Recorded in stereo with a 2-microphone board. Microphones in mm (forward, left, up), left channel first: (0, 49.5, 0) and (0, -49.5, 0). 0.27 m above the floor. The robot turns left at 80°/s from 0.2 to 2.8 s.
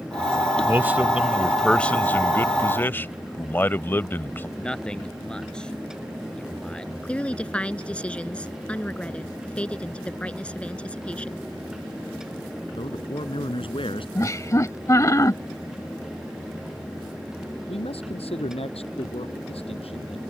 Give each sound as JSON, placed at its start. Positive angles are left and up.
{"t": 0.7, "sound": "a man speaking", "side_deg": -20}
{"t": 4.6, "sound": "a man speaking", "side_deg": 10}
{"t": 7.0, "sound": "a woman speaking", "side_deg": 10}
{"t": 12.8, "sound": "a man speaking", "side_deg": 65}
{"t": 14.2, "sound": "laughter", "side_deg": 35}
{"t": 17.7, "sound": "a man speaking", "side_deg": 85}